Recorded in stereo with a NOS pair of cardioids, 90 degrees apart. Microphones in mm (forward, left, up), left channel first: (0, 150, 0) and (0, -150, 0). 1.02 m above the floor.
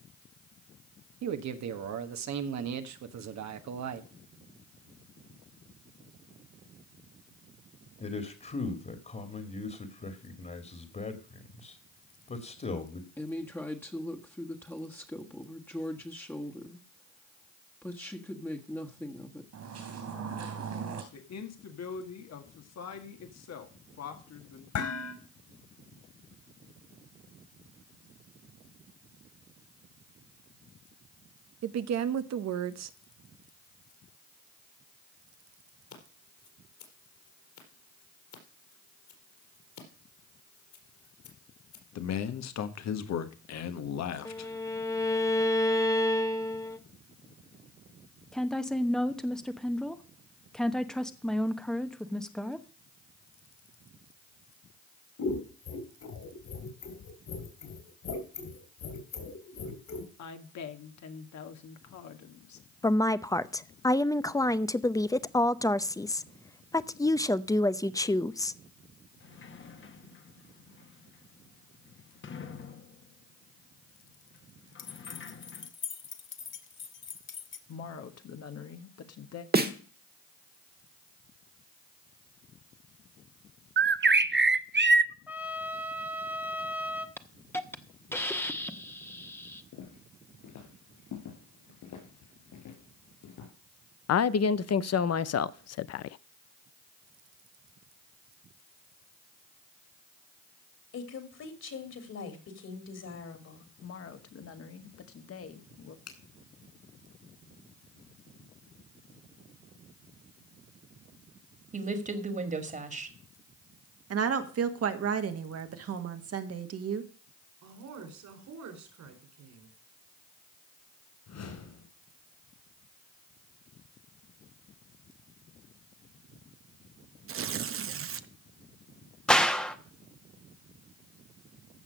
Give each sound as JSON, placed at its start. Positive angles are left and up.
{"t": 1.2, "sound": "a man speaking", "azimuth_deg": -70, "distance_m": 1.5}
{"t": 8.0, "sound": "a man speaking", "azimuth_deg": 30, "distance_m": 2.0}
{"t": 13.2, "sound": "a woman speaking", "azimuth_deg": 5, "distance_m": 1.5}
{"t": 19.5, "sound": "footsteps", "azimuth_deg": -65, "distance_m": 3.5}
{"t": 21.1, "sound": "a man speaking", "azimuth_deg": 60, "distance_m": 1.8}
{"t": 24.7, "sound": "dishes clattering", "azimuth_deg": 65, "distance_m": 4.5}
{"t": 31.6, "sound": "a woman speaking", "azimuth_deg": -65, "distance_m": 0.9}
{"t": 35.9, "sound": "scissors", "azimuth_deg": 70, "distance_m": 4.5}
{"t": 42.0, "sound": "a man speaking", "azimuth_deg": 65, "distance_m": 1.5}
{"t": 44.2, "sound": "a violin", "azimuth_deg": 10, "distance_m": 1.0}
{"t": 48.3, "sound": "a woman speaking", "azimuth_deg": 0, "distance_m": 1.0}
{"t": 55.2, "sound": "scissors", "azimuth_deg": 65, "distance_m": 4.5}
{"t": 60.2, "sound": "a woman speaking", "azimuth_deg": 70, "distance_m": 1.9}
{"t": 62.8, "sound": "a woman speaking", "azimuth_deg": 10, "distance_m": 0.7}
{"t": 69.2, "sound": "a sliding door", "azimuth_deg": 45, "distance_m": 1.5}
{"t": 74.8, "sound": "keys jangling", "azimuth_deg": 40, "distance_m": 1.3}
{"t": 77.7, "sound": "a woman speaking", "azimuth_deg": 55, "distance_m": 1.3}
{"t": 79.5, "sound": "a snare drum", "azimuth_deg": -35, "distance_m": 1.4}
{"t": 83.8, "sound": "a bird", "azimuth_deg": -40, "distance_m": 0.5}
{"t": 85.3, "sound": "a trumpet", "azimuth_deg": -5, "distance_m": 1.4}
{"t": 87.2, "sound": "a hiss", "azimuth_deg": 5, "distance_m": 1.2}
{"t": 89.7, "sound": "footsteps", "azimuth_deg": 70, "distance_m": 6.0}
{"t": 94.1, "sound": "a woman speaking", "azimuth_deg": 60, "distance_m": 0.5}
{"t": 100.9, "sound": "a woman speaking", "azimuth_deg": 55, "distance_m": 3.5}
{"t": 103.8, "sound": "a woman speaking", "azimuth_deg": 50, "distance_m": 2.0}
{"t": 106.1, "sound": "a finger snap", "azimuth_deg": 60, "distance_m": 4.0}
{"t": 111.7, "sound": "a woman speaking", "azimuth_deg": -30, "distance_m": 2.0}
{"t": 114.1, "sound": "a woman speaking", "azimuth_deg": -55, "distance_m": 1.8}
{"t": 117.6, "sound": "a woman speaking", "azimuth_deg": -70, "distance_m": 4.5}
{"t": 121.3, "sound": "a whoosh", "azimuth_deg": 60, "distance_m": 4.5}
{"t": 127.3, "sound": "tearing paper", "azimuth_deg": -45, "distance_m": 1.0}
{"t": 129.3, "sound": "a gunshot", "azimuth_deg": 5, "distance_m": 1.1}